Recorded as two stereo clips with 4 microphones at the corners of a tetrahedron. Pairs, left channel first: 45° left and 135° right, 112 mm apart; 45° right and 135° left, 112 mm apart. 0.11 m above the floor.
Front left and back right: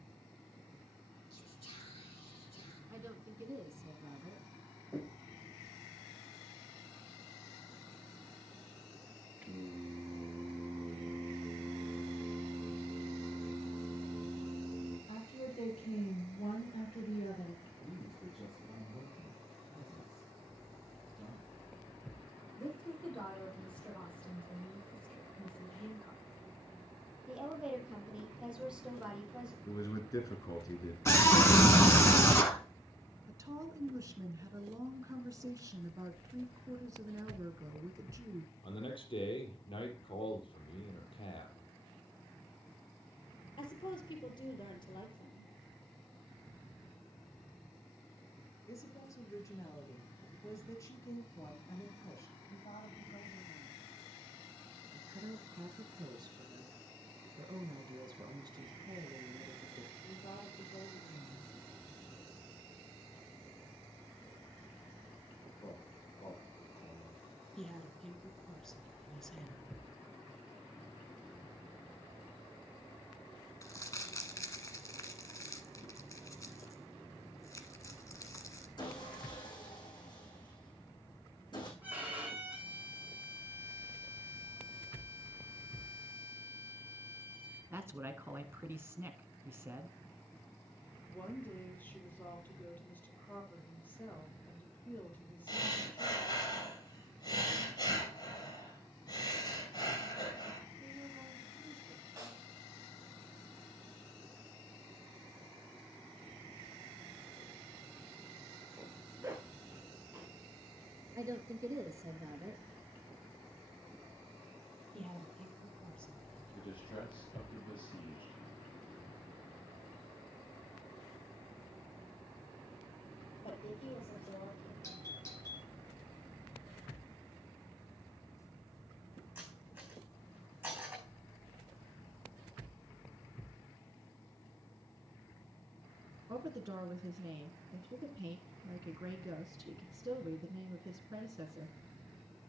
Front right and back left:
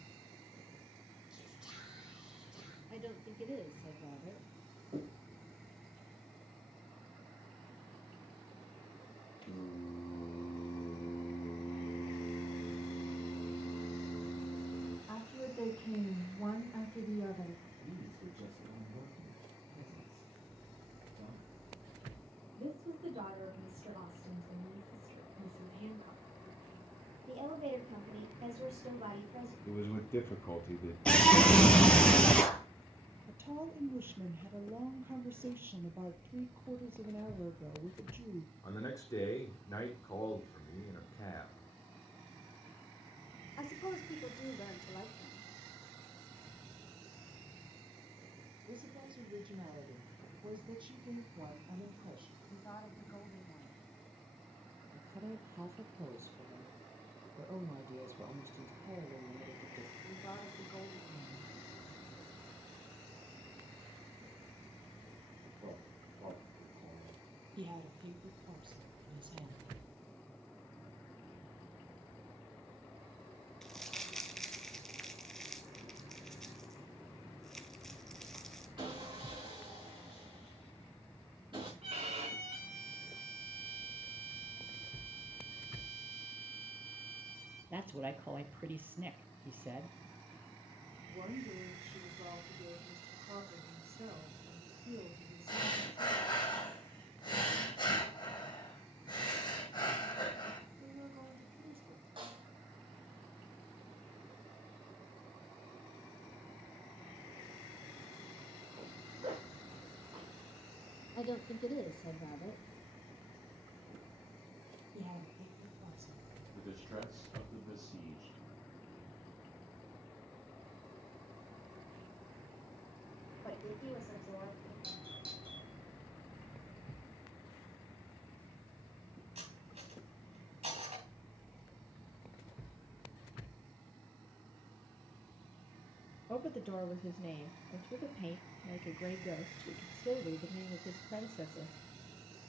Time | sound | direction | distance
1.3 | whispering | 55° left | 3.5 m
2.9 | a woman speaking | 165° right | 1.4 m
4.9 | knocking | 125° left | 6 m
9.4 | singing | 65° right | 2 m
15.1 | a woman speaking | 35° left | 3 m
17.8 | a man speaking | 135° left | 4.5 m
22.6 | a woman speaking | 125° left | 5 m
27.3 | a woman speaking | 145° left | 4.5 m
29.6 | a man speaking | 10° left | 1.5 m
31.1 | a scream | 20° left | 1.1 m
33.3 | a woman speaking | 170° right | 1.4 m
38.6 | a man speaking | 10° left | 3 m
43.6 | a woman speaking | 5° left | 3 m
48.7 | a woman speaking | 105° left | 2.5 m
52.5 | a woman speaking | 20° left | 4.5 m
54.9 | a woman speaking | 170° right | 1.6 m
60.0 | a woman speaking | 15° left | 3.5 m
65.6 | a man speaking | 95° left | 5 m
67.6 | a woman speaking | 130° left | 1.7 m
73.6 | crumpling | 35° left | 1.1 m
78.8 | sawing | 95° left | 5.5 m
81.8 | a violin | 150° left | 4 m
87.7 | a man speaking | 175° right | 1.2 m
91.1 | a woman speaking | 120° left | 3 m
95.5 | breathing | straight ahead | 3 m
100.8 | a woman speaking | 160° left | 3.5 m
102.2 | a snare drum | 165° left | 4 m
108.8 | a zipper | 165° left | 3.5 m
111.2 | a woman speaking | 75° right | 2 m
114.9 | a woman speaking | 125° left | 3.5 m
116.5 | a man speaking | 80° left | 4 m
123.4 | a woman speaking | 15° left | 4 m
124.8 | a doorbell | 105° left | 5 m
129.3 | cutlery clinking | 150° left | 6 m
136.3 | a woman speaking | 115° right | 1.4 m